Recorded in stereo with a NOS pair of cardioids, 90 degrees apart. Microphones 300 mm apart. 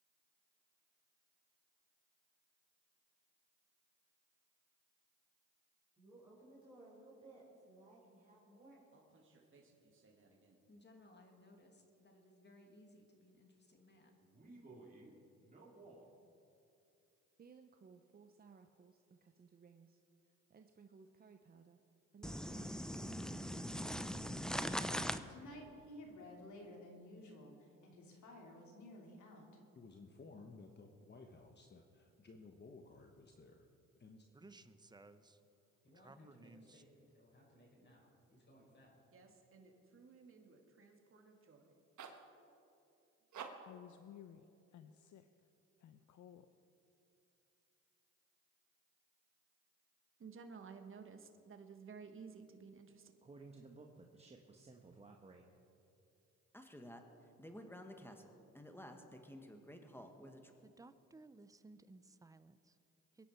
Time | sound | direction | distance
6.0 | a woman speaking | 10° right | 5.5 m
8.9 | a man speaking | 40° right | 2.5 m
10.7 | a woman speaking | 35° left | 2 m
14.2 | a man speaking | 25° right | 3 m
17.4 | a woman speaking | 30° right | 0.7 m
22.2 | crumpling | straight ahead | 0.6 m
25.3 | a woman speaking | 65° left | 3.5 m
29.8 | a man speaking | 35° left | 1.1 m
34.3 | a man speaking | 15° right | 0.9 m
35.8 | a man speaking | 35° left | 6 m
39.1 | a woman speaking | 45° right | 2.5 m
42.0 | a zipper | 65° right | 1.6 m
43.6 | a woman speaking | 70° left | 0.7 m
50.2 | a woman speaking | 40° right | 1.4 m
53.2 | a man speaking | 20° right | 1.2 m
56.5 | a man speaking | 5° left | 1.4 m
60.6 | a woman speaking | 10° right | 0.6 m